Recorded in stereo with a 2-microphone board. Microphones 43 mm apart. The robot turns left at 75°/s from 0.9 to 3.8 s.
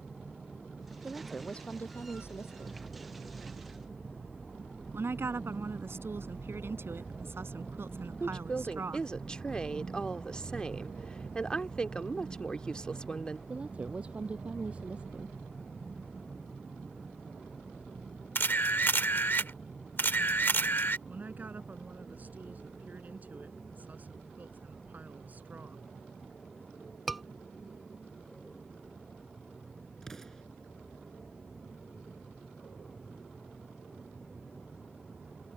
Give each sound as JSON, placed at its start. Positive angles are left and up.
{"t": 1.0, "sound": "a woman speaking", "azimuth_deg": -170}
{"t": 4.9, "sound": "a woman speaking", "side_deg": -75}
{"t": 8.2, "sound": "a woman speaking", "side_deg": 20}
{"t": 13.5, "sound": "a woman speaking", "side_deg": -30}
{"t": 18.4, "sound": "a camera shutter", "side_deg": 55}
{"t": 21.1, "sound": "a woman speaking", "side_deg": -45}
{"t": 27.1, "sound": "a scream", "side_deg": 0}
{"t": 30.0, "sound": "an explosion", "side_deg": 10}